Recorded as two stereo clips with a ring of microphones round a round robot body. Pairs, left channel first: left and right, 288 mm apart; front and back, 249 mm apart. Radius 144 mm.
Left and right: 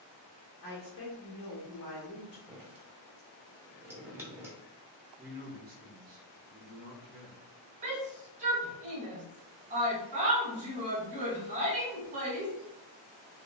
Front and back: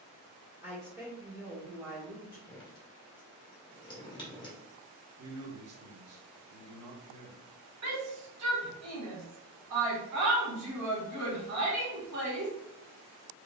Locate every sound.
0.6 s a woman speaking: 100° left, 1.0 m
2.5 s dripping: 25° right, 0.5 m
5.2 s a man speaking: 150° right, 0.7 m
7.8 s a shout: 155° right, 1.0 m